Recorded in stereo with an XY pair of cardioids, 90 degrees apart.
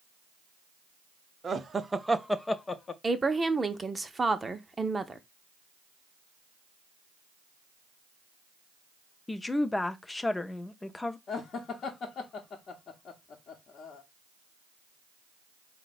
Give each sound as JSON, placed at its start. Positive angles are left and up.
{"t": 1.4, "sound": "laughter", "azimuth_deg": -40, "distance_m": 0.7}
{"t": 3.0, "sound": "a woman speaking", "azimuth_deg": -25, "distance_m": 0.6}
{"t": 9.3, "sound": "a woman speaking", "azimuth_deg": 25, "distance_m": 0.6}
{"t": 11.3, "sound": "laughter", "azimuth_deg": 60, "distance_m": 0.8}